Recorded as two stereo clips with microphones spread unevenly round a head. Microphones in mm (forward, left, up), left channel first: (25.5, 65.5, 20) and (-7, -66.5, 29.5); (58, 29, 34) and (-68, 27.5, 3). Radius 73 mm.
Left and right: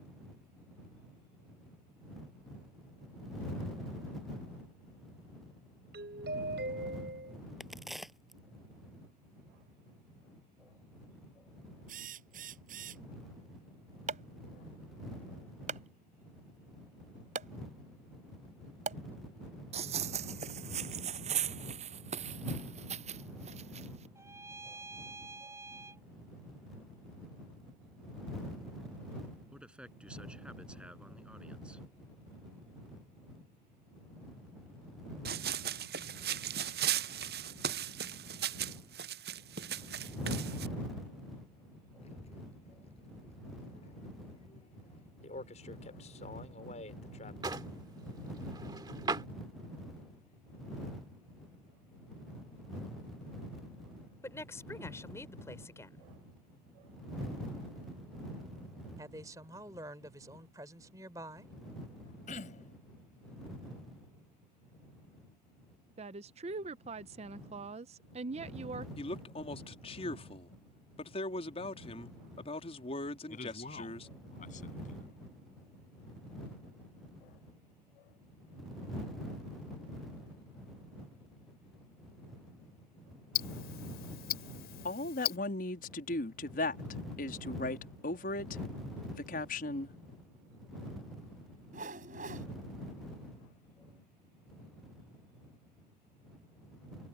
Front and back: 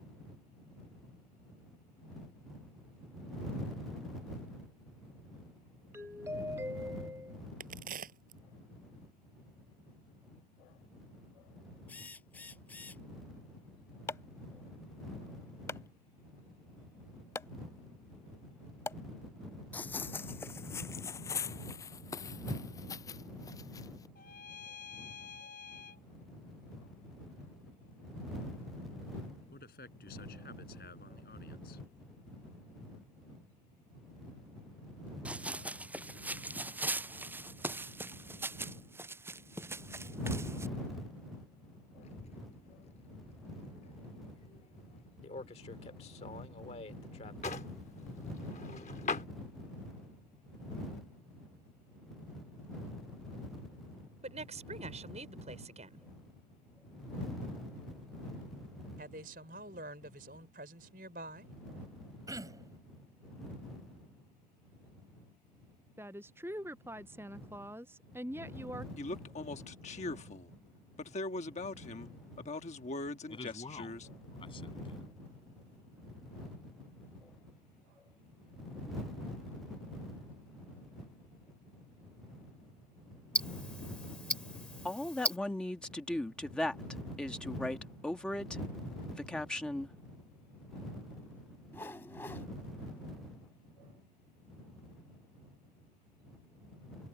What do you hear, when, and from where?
5.9 s a doorbell: 105° right
7.6 s a crack: 170° left
11.9 s a drill: 80° right
14.1 s chopping: 70° right
19.7 s running footsteps: 70° right; by 24.1 s 65° right
24.1 s a trumpet: 35° right
29.5 s a man speaking: 20° right
35.2 s running footsteps: 95° right; by 40.7 s 105° right
42.0 s a child speaking: 35° left
45.2 s a man speaking: 40° left
47.4 s a drawer: 45° right
54.2 s a woman speaking: 150° left
59.0 s a woman speaking: 170° right
62.3 s throat clearing: 115° left
66.0 s a woman speaking: 125° right
69.0 s a man speaking: 30° left
73.3 s a man speaking: 45° left
83.3 s ticking: 80° left
84.8 s a woman speaking: 85° left
91.7 s a whoosh: 75° right